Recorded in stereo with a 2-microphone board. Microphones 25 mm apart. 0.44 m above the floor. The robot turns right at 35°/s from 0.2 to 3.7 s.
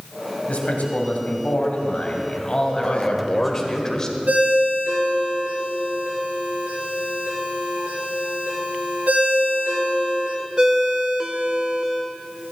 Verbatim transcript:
This principle must be borne in mind in all our large interest.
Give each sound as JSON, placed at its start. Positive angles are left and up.
{"t": 0.5, "sound": "a man speaking", "azimuth_deg": 75, "distance_m": 2.0}
{"t": 2.8, "sound": "a man speaking", "azimuth_deg": 120, "distance_m": 1.5}
{"t": 4.3, "sound": "a ringtone", "side_deg": -70, "distance_m": 4.0}
{"t": 10.6, "sound": "a ringtone", "side_deg": -40, "distance_m": 1.1}